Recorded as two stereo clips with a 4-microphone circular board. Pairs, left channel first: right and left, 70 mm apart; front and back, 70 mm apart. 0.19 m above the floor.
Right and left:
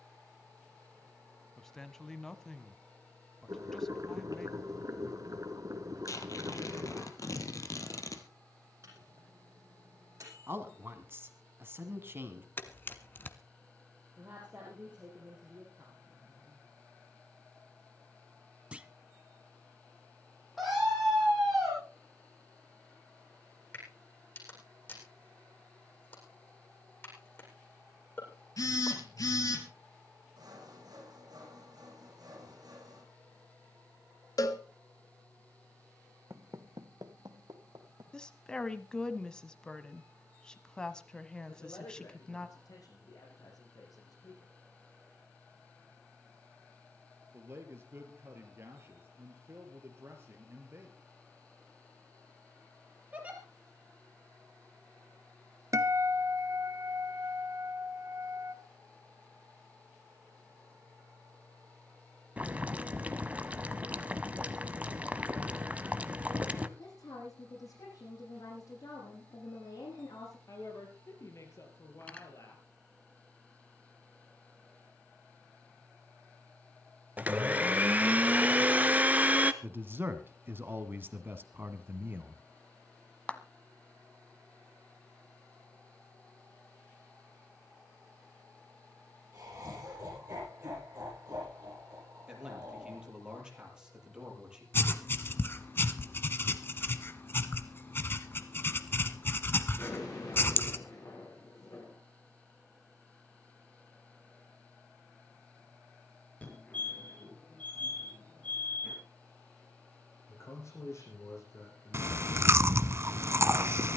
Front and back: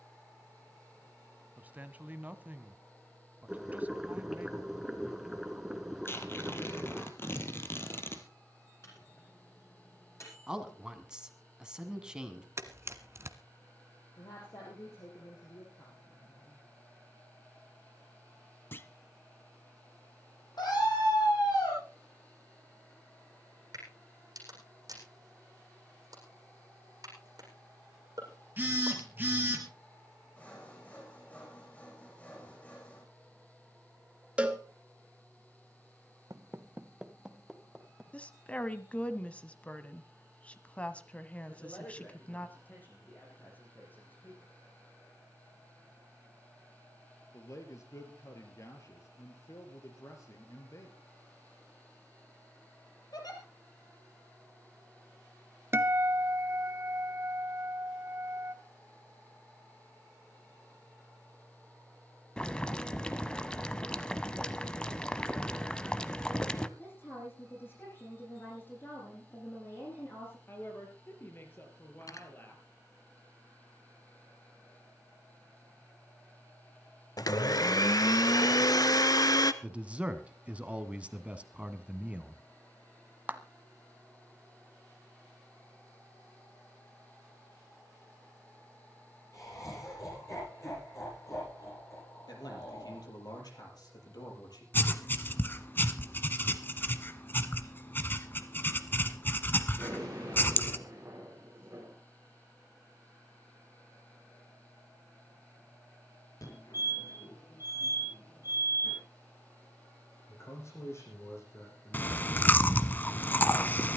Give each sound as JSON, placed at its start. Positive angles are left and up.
{"t": 1.6, "sound": "a man speaking", "azimuth_deg": -165, "distance_m": 1.0}
{"t": 3.5, "sound": "boiling", "azimuth_deg": 95, "distance_m": 2.0}
{"t": 6.0, "sound": "tearing paper", "azimuth_deg": -55, "distance_m": 1.9}
{"t": 8.8, "sound": "a microwave", "azimuth_deg": 50, "distance_m": 7.0}
{"t": 10.5, "sound": "a man speaking", "azimuth_deg": 110, "distance_m": 1.9}
{"t": 12.6, "sound": "a camera shutter", "azimuth_deg": -145, "distance_m": 1.2}
{"t": 14.2, "sound": "a woman speaking", "azimuth_deg": 20, "distance_m": 5.0}
{"t": 18.7, "sound": "a clunk", "azimuth_deg": 30, "distance_m": 0.6}
{"t": 20.6, "sound": "a scream", "azimuth_deg": 0, "distance_m": 7.5}
{"t": 23.7, "sound": "a crack", "azimuth_deg": -150, "distance_m": 8.5}
{"t": 28.6, "sound": "a phone buzzing", "azimuth_deg": -120, "distance_m": 3.5}
{"t": 30.4, "sound": "sawing", "azimuth_deg": 70, "distance_m": 7.5}
{"t": 34.4, "sound": "a cowbell", "azimuth_deg": -110, "distance_m": 1.2}
{"t": 36.3, "sound": "footsteps", "azimuth_deg": 145, "distance_m": 0.8}
{"t": 38.1, "sound": "a woman speaking", "azimuth_deg": -30, "distance_m": 1.0}
{"t": 41.5, "sound": "a man speaking", "azimuth_deg": -65, "distance_m": 7.5}
{"t": 47.3, "sound": "a man speaking", "azimuth_deg": 35, "distance_m": 3.5}
{"t": 53.1, "sound": "a giggle", "azimuth_deg": 20, "distance_m": 4.0}
{"t": 55.7, "sound": "a guitar", "azimuth_deg": 130, "distance_m": 0.8}
{"t": 62.4, "sound": "boiling", "azimuth_deg": 60, "distance_m": 0.8}
{"t": 66.8, "sound": "a woman speaking", "azimuth_deg": -60, "distance_m": 8.5}
{"t": 70.5, "sound": "a woman speaking", "azimuth_deg": -55, "distance_m": 5.0}
{"t": 72.0, "sound": "cutlery clinking", "azimuth_deg": -20, "distance_m": 1.1}
{"t": 77.2, "sound": "a blender", "azimuth_deg": 25, "distance_m": 0.7}
{"t": 79.6, "sound": "a man speaking", "azimuth_deg": 120, "distance_m": 1.6}
{"t": 83.3, "sound": "a clap", "azimuth_deg": -140, "distance_m": 1.2}
{"t": 89.3, "sound": "laughter", "azimuth_deg": 40, "distance_m": 6.5}
{"t": 92.3, "sound": "a man speaking", "azimuth_deg": 10, "distance_m": 6.5}
{"t": 94.7, "sound": "writing", "azimuth_deg": -50, "distance_m": 1.1}
{"t": 99.8, "sound": "an explosion", "azimuth_deg": -125, "distance_m": 8.0}
{"t": 106.4, "sound": "a fire alarm", "azimuth_deg": -25, "distance_m": 6.5}
{"t": 110.3, "sound": "a man speaking", "azimuth_deg": -45, "distance_m": 7.5}
{"t": 111.9, "sound": "chewing", "azimuth_deg": 55, "distance_m": 0.6}